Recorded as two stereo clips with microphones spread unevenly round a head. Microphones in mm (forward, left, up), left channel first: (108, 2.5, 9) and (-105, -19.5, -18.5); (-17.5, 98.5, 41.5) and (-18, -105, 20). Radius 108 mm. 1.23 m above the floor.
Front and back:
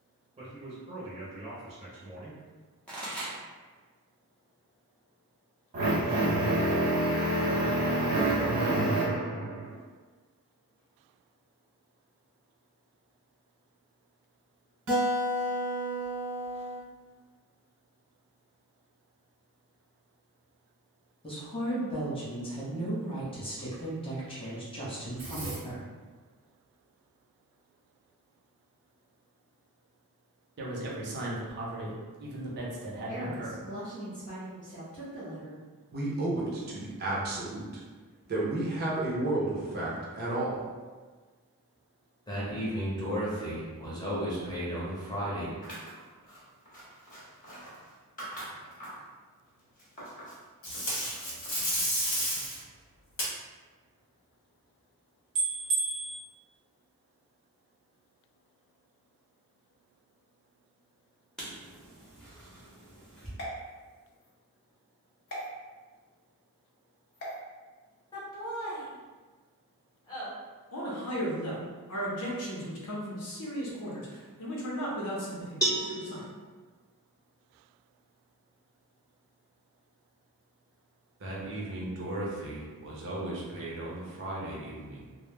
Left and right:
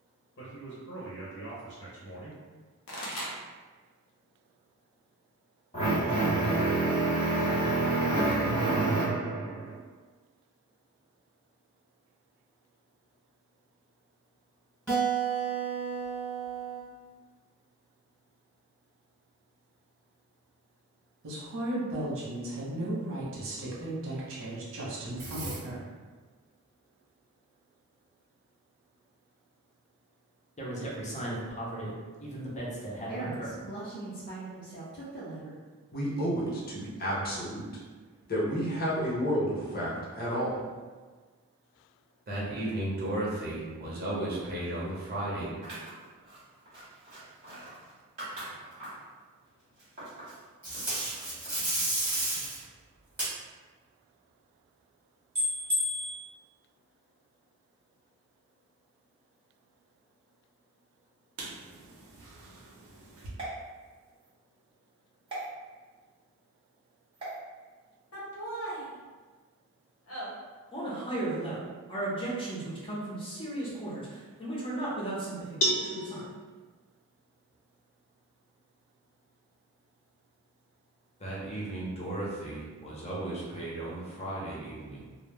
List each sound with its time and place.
0.4 s a man speaking: 120° left, 0.8 m
2.9 s a pop: 95° left, 0.7 m
5.7 s a drill: 145° left, 1.1 m
14.9 s a guitar: 170° left, 1.4 m
21.2 s a woman speaking: 60° right, 0.9 m
25.1 s a zipper: 110° right, 1.2 m
30.6 s a man speaking: 150° left, 0.7 m
33.1 s a woman speaking: 60° left, 0.6 m
35.9 s a man speaking: 140° left, 0.6 m
42.3 s a man speaking: 70° right, 0.9 m
45.6 s scissors: 30° right, 1.1 m
50.6 s tape being pulled: 5° right, 1.2 m
55.4 s a bell: 170° right, 1.0 m
61.4 s writing: 80° right, 0.8 m
63.4 s a pop: 20° right, 0.7 m
68.1 s laughter: 80° left, 1.0 m
70.7 s a man speaking: 25° left, 0.7 m
75.6 s a cowbell: 80° left, 0.8 m
81.2 s a man speaking: 150° left, 0.8 m